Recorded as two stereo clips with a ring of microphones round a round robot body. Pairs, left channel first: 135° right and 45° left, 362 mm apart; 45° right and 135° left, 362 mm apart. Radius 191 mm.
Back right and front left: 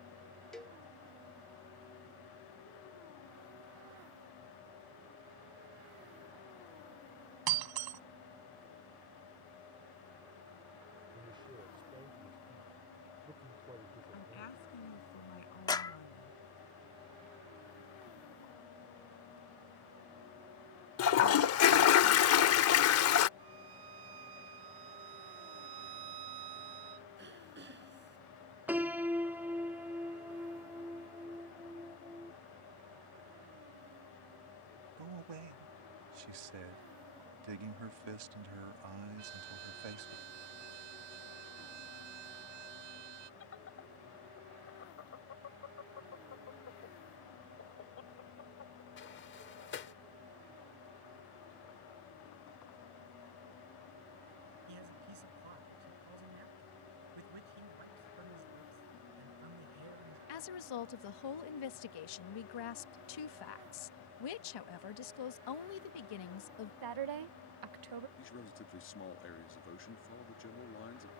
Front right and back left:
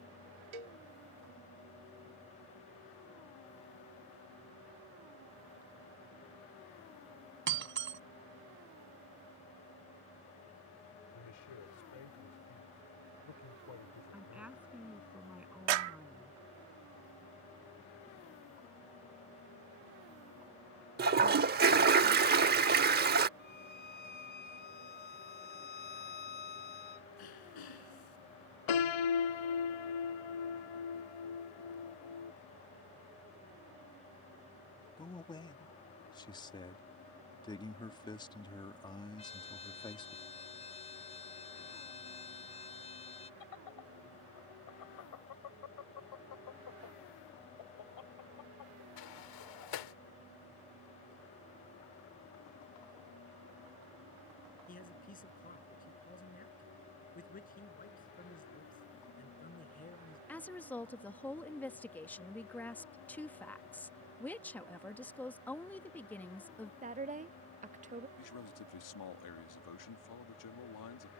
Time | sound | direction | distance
0.5 | a cowbell | 135° left | ?
7.5 | breaking glass | 75° left | ?
11.1 | a man speaking | 35° right | ?
14.1 | a woman speaking | 140° right | ?
15.7 | a clap | 145° left | ?
21.0 | a toilet flushing | 170° right | ?
23.4 | a violin | 20° left | ?
27.2 | throat clearing | 20° right | ?
28.7 | a piano | 40° right | ?
35.0 | a man speaking | 35° left | ?
39.2 | a trumpet | 30° left | ?
43.4 | laughter | 80° right | ?
49.0 | a sliding door | 75° right | ?
54.7 | a man speaking | 25° left | ?
60.3 | a woman speaking | 130° right | ?
66.8 | a woman speaking | 65° left | ?
68.2 | a man speaking | 80° right | ?